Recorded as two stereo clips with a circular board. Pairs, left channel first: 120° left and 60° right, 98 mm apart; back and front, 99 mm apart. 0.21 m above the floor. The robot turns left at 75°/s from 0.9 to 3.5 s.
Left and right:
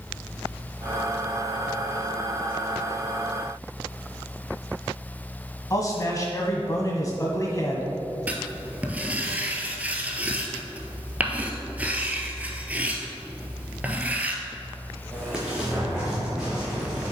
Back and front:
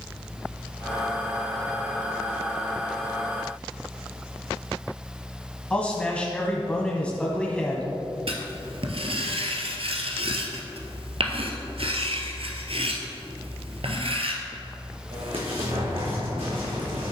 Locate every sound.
5.7 s a man speaking: 110° left, 1.2 m
8.3 s writing: 15° left, 1.1 m
15.1 s an explosion: 25° left, 3 m